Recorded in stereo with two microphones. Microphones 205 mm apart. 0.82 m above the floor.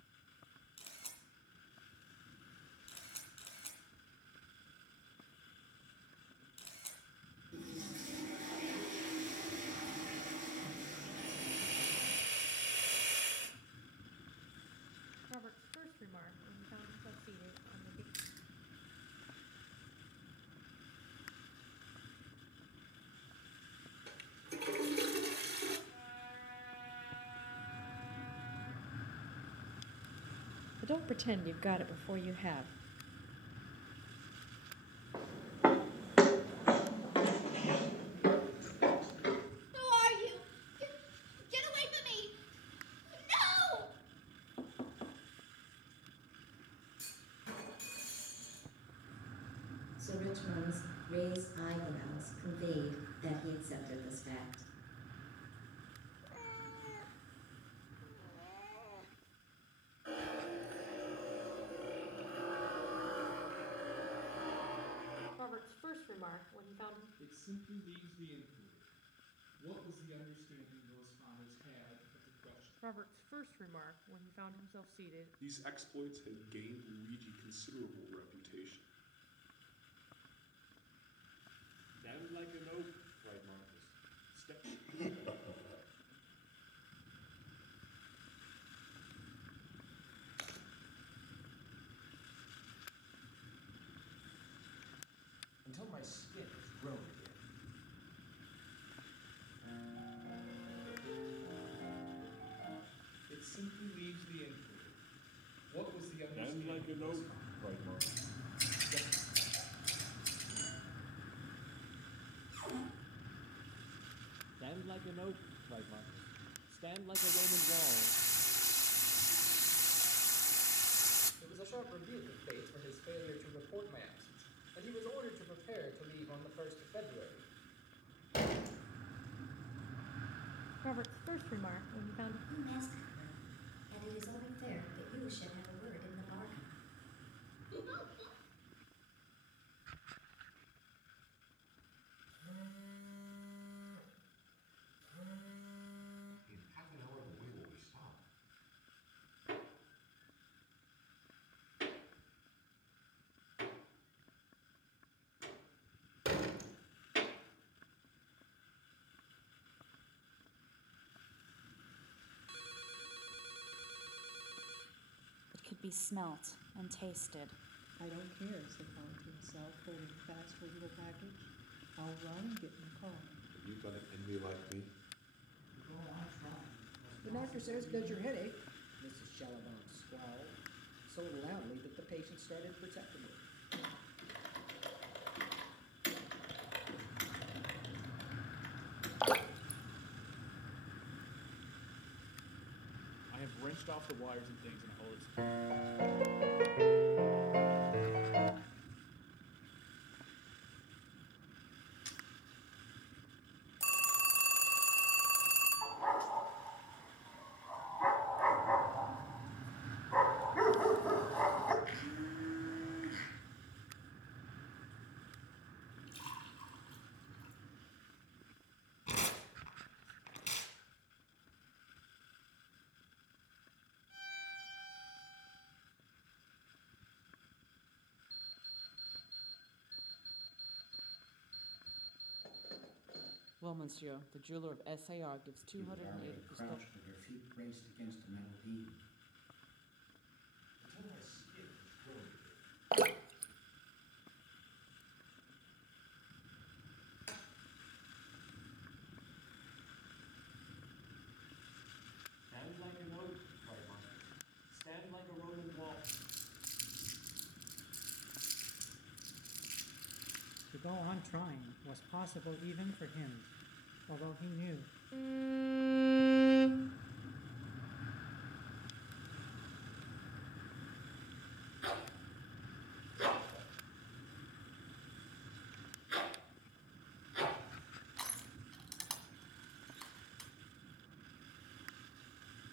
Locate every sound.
0.8 s a camera shutter: 30° left (ahead or behind), 3.5 m
7.5 s a toilet flushing: 40° right (ahead or behind), 5.5 m
11.2 s a hiss: 60° right (ahead or behind), 1.0 m
15.3 s a woman speaking: 45° right (ahead or behind), 1.1 m
18.1 s chewing: 40° right (ahead or behind), 1.4 m
24.1 s a toilet flushing: 55° right (ahead or behind), 1.3 m
25.9 s a trumpet: 65° right (ahead or behind), 7 m
30.8 s a woman speaking: 35° right (ahead or behind), 0.6 m
35.1 s footsteps: 20° right (ahead or behind), 3.5 m; by 39.4 s 65° left (ahead or behind), 4 m
39.7 s a shout: 35° right (ahead or behind), 2.5 m
44.6 s knocking: 30° left (ahead or behind), 0.6 m
47.0 s a clunk: 85° left, 3.5 m
50.0 s a woman speaking: 60° right (ahead or behind), 8.5 m
56.2 s a cat meowing: 30° left (ahead or behind), 0.6 m
60.0 s a zipper: 80° right, 9.5 m
65.4 s a woman speaking: 25° left (ahead or behind), 1.9 m
67.2 s a man speaking: 35° right (ahead or behind), 9.5 m
72.8 s a woman speaking: 55° right (ahead or behind), 0.7 m
75.4 s a man speaking: 65° right (ahead or behind), 2 m
82.0 s a man speaking: 55° right (ahead or behind), 2.5 m
84.6 s laughter: 35° left (ahead or behind), 1.3 m
90.4 s chewing: 55° right (ahead or behind), 1.1 m
95.7 s a man speaking: 15° left (ahead or behind), 4 m
99.6 s a piano: 75° right (ahead or behind), 6 m
103.3 s a man speaking: 45° left (ahead or behind), 3.5 m
106.3 s a man speaking: 35° right (ahead or behind), 1.2 m
108.0 s scissors: 80° left, 4.5 m
110.5 s a clink: 30° left (ahead or behind), 5.5 m
112.5 s a cupboard door: 70° right (ahead or behind), 7.5 m
114.6 s a man speaking: 30° right (ahead or behind), 0.6 m
117.2 s frying: 15° left (ahead or behind), 0.7 m
121.4 s a man speaking: 15° left (ahead or behind), 3.5 m
128.3 s a door slam: 50° left (ahead or behind), 3 m
130.8 s a woman speaking: 35° left (ahead or behind), 0.6 m
132.5 s a woman speaking: 75° left (ahead or behind), 4 m
137.7 s a giggle: 70° left (ahead or behind), 4 m
142.3 s a phone buzzing: 70° right (ahead or behind), 5 m
146.5 s a man speaking: 35° right (ahead or behind), 9.5 m
149.5 s hammering: 75° right (ahead or behind), 1.7 m
156.2 s a door slam: 80° right, 2 m
162.5 s a ringtone: 30° right (ahead or behind), 0.8 m
165.5 s a woman speaking: 30° right (ahead or behind), 0.5 m
168.0 s a woman speaking: 40° right (ahead or behind), 1.0 m
173.5 s a man speaking: 35° right (ahead or behind), 2 m
175.7 s a man speaking: 80° right, 7.5 m
177.2 s a man speaking: 45° right (ahead or behind), 1.2 m
183.7 s typing on a keyboard: 65° left (ahead or behind), 2 m
189.2 s dripping: 5° left (ahead or behind), 0.9 m
193.3 s a man speaking: 40° left (ahead or behind), 1.0 m
195.4 s a piano: 45° right (ahead or behind), 0.7 m
202.1 s a camera shutter: 70° left (ahead or behind), 1.1 m
203.8 s a phone ringing: 15° left (ahead or behind), 0.7 m
205.8 s a dog barking: 5° left (ahead or behind), 2.5 m
211.8 s a blender: 45° right (ahead or behind), 4 m
216.1 s a splash: 30° left (ahead or behind), 3 m
219.1 s tearing paper: 35° left (ahead or behind), 2.0 m
224.1 s a violin: 80° right, 3 m
228.3 s an alarm clock: 85° left, 1.6 m
233.6 s a woman speaking: 25° right (ahead or behind), 0.5 m
235.8 s a man speaking: 70° left (ahead or behind), 5 m
240.8 s a man speaking: 45° right (ahead or behind), 5.5 m
242.9 s dripping: 45° right (ahead or behind), 0.5 m
247.3 s tapping: 10° left (ahead or behind), 4 m
252.5 s a man speaking: 15° left (ahead or behind), 5 m
256.0 s crumpling: 45° right (ahead or behind), 1.5 m
260.7 s a man speaking: 55° left (ahead or behind), 0.6 m
265.1 s a violin: centre (ahead or behind), 0.8 m
271.8 s a zipper: 85° right, 5 m
278.2 s crushing: centre (ahead or behind), 2 m